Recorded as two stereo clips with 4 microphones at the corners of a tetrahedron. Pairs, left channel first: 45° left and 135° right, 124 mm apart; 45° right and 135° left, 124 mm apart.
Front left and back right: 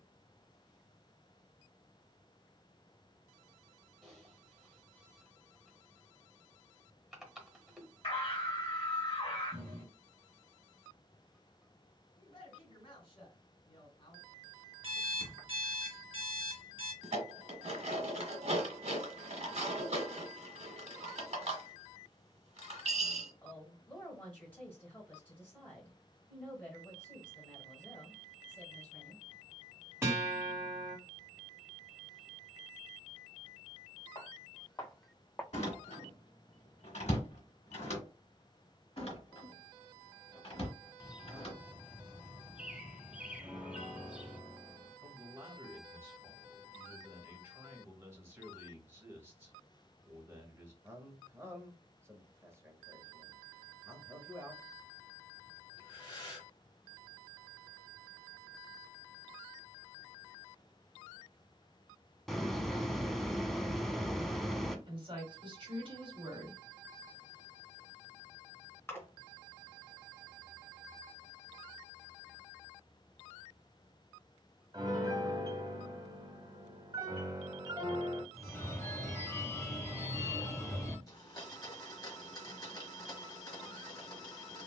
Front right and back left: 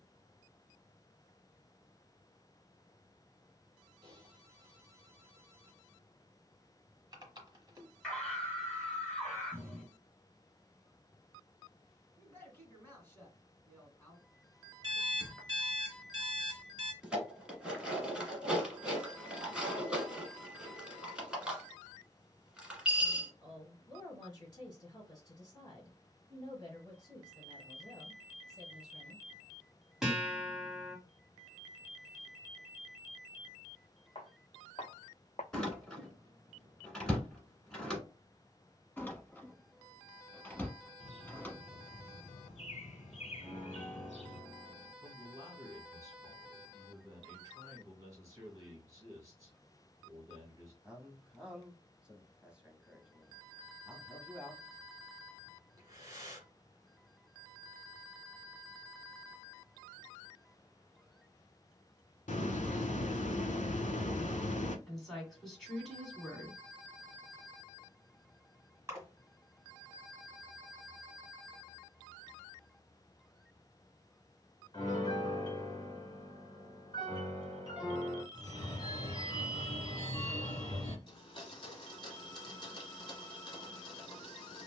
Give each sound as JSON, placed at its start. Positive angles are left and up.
{"t": 4.0, "sound": "typing on a keyboard", "azimuth_deg": 140, "distance_m": 1.1}
{"t": 8.0, "sound": "a scream", "azimuth_deg": 35, "distance_m": 2.0}
{"t": 12.2, "sound": "a man speaking", "azimuth_deg": 20, "distance_m": 2.5}
{"t": 14.8, "sound": "an alarm clock", "azimuth_deg": -175, "distance_m": 1.3}
{"t": 17.0, "sound": "dishes clattering", "azimuth_deg": -145, "distance_m": 1.6}
{"t": 23.4, "sound": "a woman speaking", "azimuth_deg": -20, "distance_m": 1.4}
{"t": 30.0, "sound": "a guitar", "azimuth_deg": -145, "distance_m": 1.5}
{"t": 34.1, "sound": "footsteps", "azimuth_deg": 0, "distance_m": 1.1}
{"t": 35.5, "sound": "a door slam", "azimuth_deg": 40, "distance_m": 1.6}
{"t": 39.0, "sound": "a door slam", "azimuth_deg": 25, "distance_m": 1.1}
{"t": 41.0, "sound": "a bird", "azimuth_deg": -55, "distance_m": 0.7}
{"t": 43.4, "sound": "a piano", "azimuth_deg": -55, "distance_m": 1.5}
{"t": 45.0, "sound": "a man speaking", "azimuth_deg": 175, "distance_m": 1.6}
{"t": 50.8, "sound": "a man speaking", "azimuth_deg": -155, "distance_m": 1.0}
{"t": 55.8, "sound": "breathing", "azimuth_deg": 85, "distance_m": 0.9}
{"t": 62.3, "sound": "a hiss", "azimuth_deg": -45, "distance_m": 0.6}
{"t": 64.9, "sound": "a woman speaking", "azimuth_deg": -135, "distance_m": 1.7}
{"t": 68.9, "sound": "a splash", "azimuth_deg": 100, "distance_m": 1.5}
{"t": 74.7, "sound": "a piano", "azimuth_deg": -90, "distance_m": 0.9}
{"t": 78.3, "sound": "a phone ringing", "azimuth_deg": -15, "distance_m": 1.1}
{"t": 81.1, "sound": "a blender", "azimuth_deg": -10, "distance_m": 1.5}